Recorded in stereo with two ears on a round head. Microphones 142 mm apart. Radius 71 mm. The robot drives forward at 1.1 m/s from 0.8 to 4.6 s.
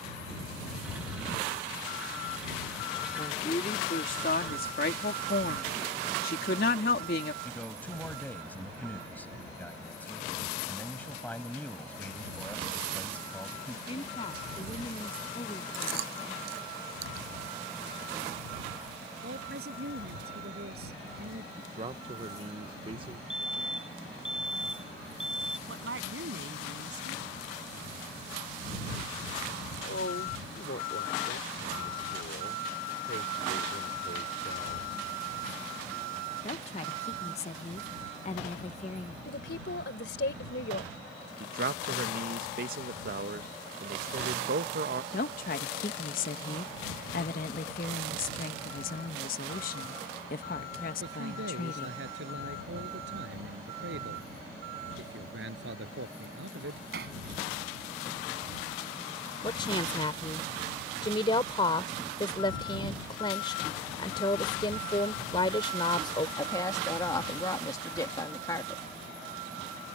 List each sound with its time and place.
3.2 s a woman speaking: 40° left (ahead or behind); by 7.3 s 65° left (ahead or behind)
7.4 s a man speaking: 10° left (ahead or behind)
13.9 s a woman speaking: 35° left (ahead or behind)
15.7 s chewing: 85° right
19.2 s a woman speaking: 70° right (ahead or behind)
21.6 s a man speaking: 35° right (ahead or behind)
23.3 s a fire alarm: 5° right (ahead or behind)
25.7 s a woman speaking: 80° right
29.8 s a woman speaking: 85° left
36.4 s a woman speaking: 40° left (ahead or behind)
39.2 s a woman speaking: 75° left (ahead or behind)
41.4 s a man speaking: 60° right (ahead or behind)
45.1 s a woman speaking: 60° left (ahead or behind)
51.0 s a man speaking: 85° right
56.9 s hammering: 70° right (ahead or behind)
59.4 s a woman speaking: 30° left (ahead or behind)
66.4 s a woman speaking: 20° left (ahead or behind)